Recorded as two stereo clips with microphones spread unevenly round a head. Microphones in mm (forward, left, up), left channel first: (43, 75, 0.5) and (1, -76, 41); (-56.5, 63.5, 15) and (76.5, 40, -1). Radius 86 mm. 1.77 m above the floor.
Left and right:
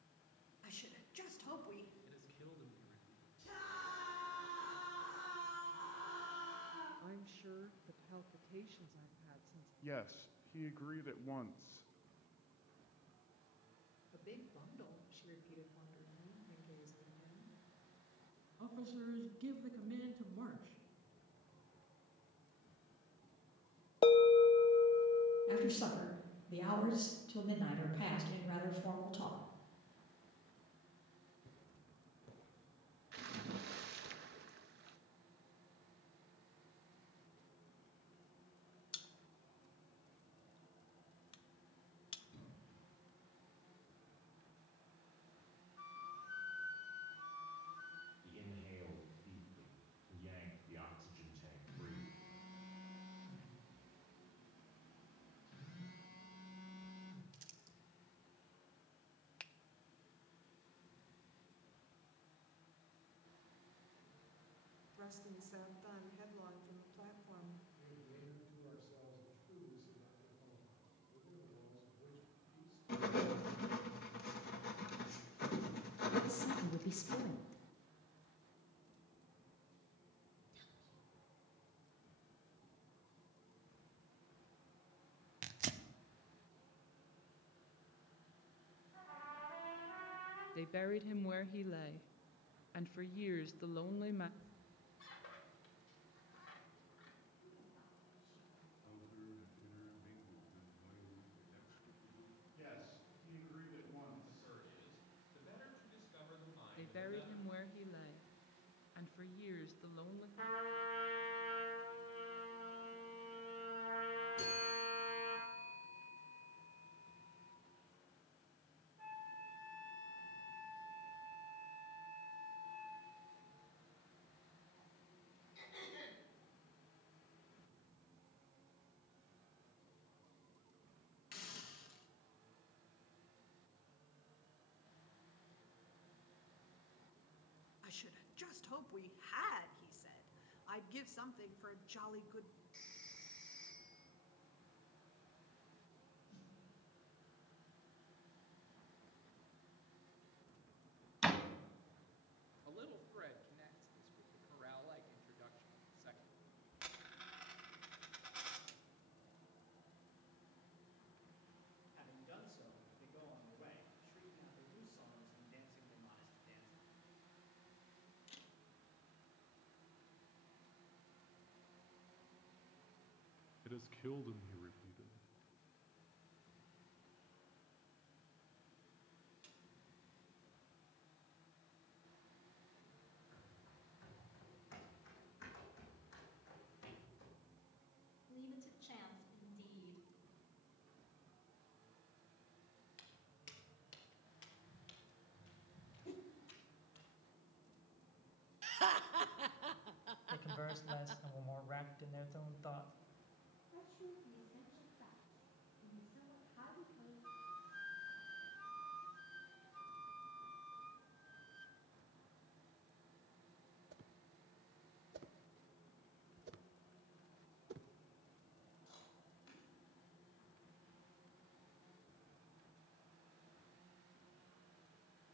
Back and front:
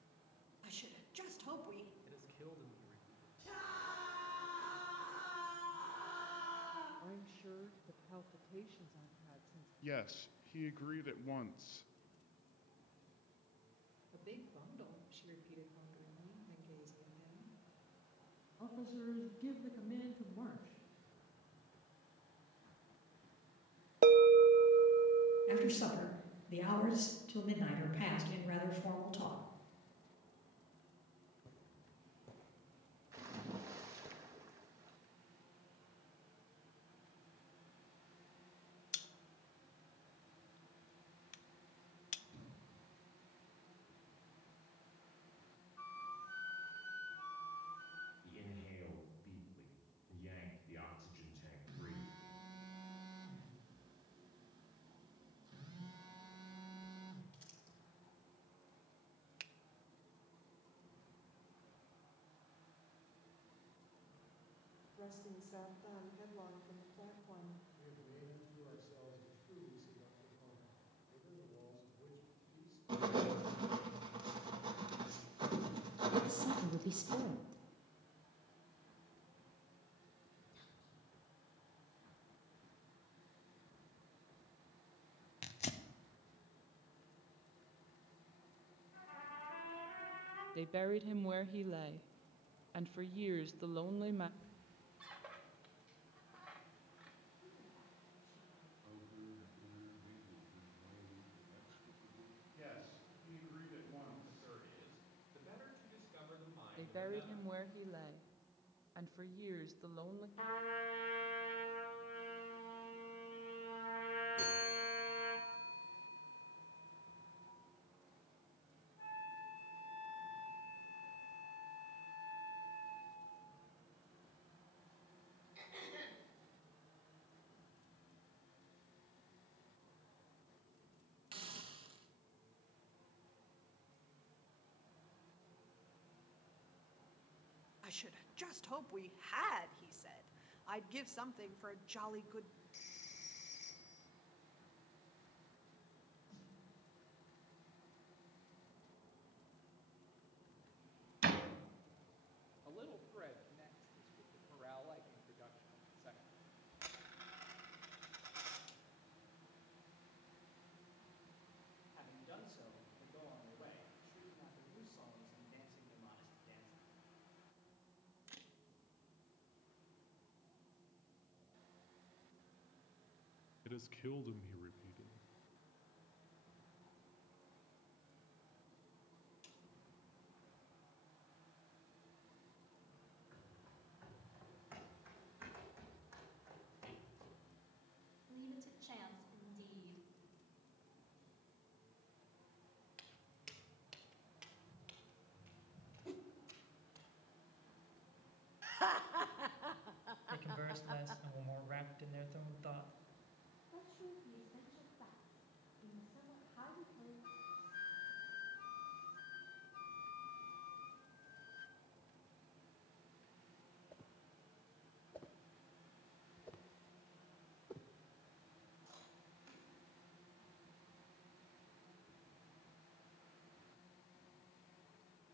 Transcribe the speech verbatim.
I should have just hoped we... It is killed in the ground. I'm sure the palpitations I've had since... Yes, he agreed at once. A big bundle, she repeated wonderingly and gazed at him. Officers, give the command to march. After supper, the hours till midnight are passed in rather formal talk. He inhaled deeply and yanked the oxygen tank free. Rustin sat down headlong from the platform. We have made unto ourselves a truly seductive home, within the walls of which peace... Supper would be spoiled. They buried him where he lay, and for years the lonely man... Yes, he agreed at once. The third is, the better to discover the mind... They buried him where he lay, and for years the lonely... I should have just hoped we had, he said. I'd give something for a jolly good... A little thread connects this with the chorale-like introduction of the second one. Having done so, they go on their way, shrieking out their new songs and dancing their modest dances. It has killed him, he repeated. Leave it to chance, indeed. They conversed less and were more wrapped in their own thought. Let's show the essential facts in the somewhat highly colored...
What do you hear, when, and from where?
0.6 s a woman speaking: 35° left, 2.5 m
2.1 s a man speaking: 65° left, 2.5 m
3.4 s a scream: 95° left, 4.5 m
7.0 s a woman speaking: 105° right, 0.7 m
9.8 s a man speaking: 155° left, 0.5 m
14.1 s a woman speaking: 30° left, 2.5 m
18.6 s a man speaking: 115° right, 3 m
24.0 s a bell: 15° left, 0.6 m
25.5 s a man speaking: 140° left, 4 m
31.4 s footsteps: 115° left, 3 m; by 34.1 s 85° left, 3 m
33.1 s a splash: 85° right, 0.8 m
38.9 s a pop: 140° left, 0.5 m
42.3 s a cough: 55° left, 5.5 m
45.8 s a flute: 105° left, 1.6 m
48.2 s a man speaking: straight behind, 4 m
51.7 s a phone buzzing: 45° left, 1.7 m
57.3 s crumpling: 115° right, 1.5 m
59.4 s a finger snap: 15° right, 0.5 m
64.9 s a woman speaking: 120° right, 2.5 m
67.8 s a man speaking: 105° left, 7 m
72.9 s writing: 45° left, 2 m
76.2 s a woman speaking: 50° left, 1.0 m
80.5 s whispering: 150° right, 3.5 m
85.4 s tearing paper: 140° right, 0.6 m
88.9 s a trumpet: 150° left, 6.5 m
90.5 s a woman speaking: 35° left, 0.5 m
94.4 s a squeak: 75° left, 2.5 m
97.4 s a woman speaking: 100° left, 6.5 m
98.8 s a man speaking: 40° left, 3 m
102.5 s a man speaking: 95° left, 8 m
104.2 s a man speaking: 65° left, 7 m
106.8 s a woman speaking: 55° left, 0.8 m
110.4 s a trumpet: 130° left, 4.5 m
114.4 s a bell: 65° left, 8 m
119.0 s a flute: 100° left, 8 m
125.5 s throat clearing: 70° left, 9 m
131.3 s a hiss: 40° left, 1.6 m
137.8 s a woman speaking: 75° left, 0.9 m
142.7 s a phone ringing: 170° left, 1.7 m
146.3 s a snare drum: 110° left, 3 m
151.2 s a door slam: 25° right, 1.6 m
152.7 s a woman speaking: 100° right, 1.4 m
156.7 s a dropped coin: 75° right, 1.3 m
158.7 s a snare drum: 130° right, 0.7 m
161.9 s a man speaking: 115° left, 4 m
168.3 s a camera shutter: 50° left, 1.2 m
173.7 s a man speaking: 165° left, 0.7 m
179.4 s a snare drum: 175° right, 1.8 m
183.3 s running footsteps: 70° left, 7 m; by 187.4 s 55° left, 5 m
188.3 s a woman speaking: 55° left, 3.5 m
193.0 s footsteps: 100° left, 2.5 m; by 197.1 s 55° left, 3.5 m
196.1 s a whoosh: 95° left, 1.5 m
198.6 s laughter: 90° right, 0.8 m
200.3 s a man speaking: 5° left, 1.7 m
203.7 s a woman speaking: 115° left, 2.5 m
207.2 s a flute: 165° left, 0.8 m
213.9 s a whoosh: 110° right, 0.6 m
218.9 s chewing: 60° left, 7.5 m